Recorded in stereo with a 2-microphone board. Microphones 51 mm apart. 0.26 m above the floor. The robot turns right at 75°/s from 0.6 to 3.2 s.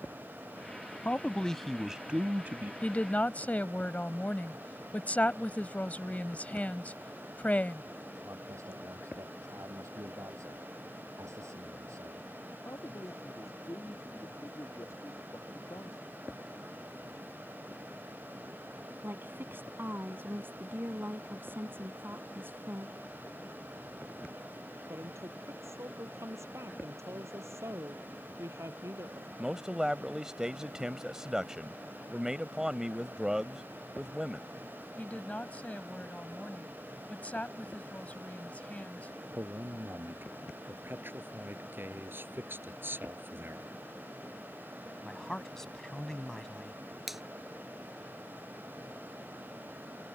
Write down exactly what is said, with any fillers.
Probably he was doomed to be... He did not say a word all morning, but sat with his rosary in his hands, praying. Like fixed eyes whence the dear light of sense and thought is fed. But until Quicksilver comes back and tells us so, we have neither. Most elaborately staged attempts at seduction were made upon me with drugs, with women. He did not say a word all morning, but sat with his rosary in his hands. For one moment, the petrified gaze fixed itself there. My heart is pounding mightily.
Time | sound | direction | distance
1.1 | a man speaking | 130° left | ?
2.8 | a woman speaking | 25° left (ahead or behind) | ?
8.2 | a man speaking | 80° right | ?
12.7 | a man speaking | 80° left | ?
19.0 | a woman speaking | 45° right (ahead or behind) | ?
24.9 | a woman speaking | 70° right (ahead or behind) | ?
29.4 | a man speaking | 10° right (ahead or behind) | ?
35.0 | a woman speaking | 30° left (ahead or behind) | ?
39.4 | a man speaking | 45° right (ahead or behind) | ?
45.0 | a man speaking | 10° left (ahead or behind) | ?
47.1 | a finger snap | 5° right (ahead or behind) | ?